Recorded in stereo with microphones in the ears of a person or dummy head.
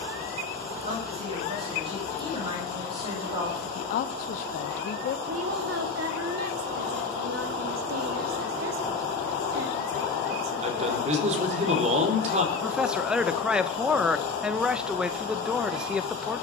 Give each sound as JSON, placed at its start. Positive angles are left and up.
{"t": 0.8, "sound": "a man speaking", "side_deg": -35, "distance_m": 8.0}
{"t": 2.2, "sound": "a woman speaking", "side_deg": -25, "distance_m": 9.0}
{"t": 3.8, "sound": "a woman speaking", "side_deg": 55, "distance_m": 1.0}
{"t": 5.3, "sound": "a woman speaking", "side_deg": -70, "distance_m": 2.5}
{"t": 10.6, "sound": "a man speaking", "side_deg": -40, "distance_m": 4.5}
{"t": 12.6, "sound": "a man speaking", "side_deg": -5, "distance_m": 1.1}